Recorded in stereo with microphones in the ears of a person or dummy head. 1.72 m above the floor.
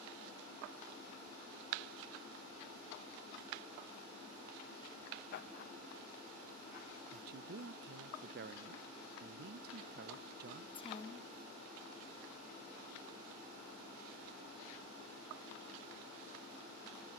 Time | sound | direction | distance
5.3 | laughter | 40° left (ahead or behind) | 0.9 m
7.1 | a man speaking | 50° right (ahead or behind) | 0.7 m
10.7 | a woman speaking | 35° left (ahead or behind) | 1.3 m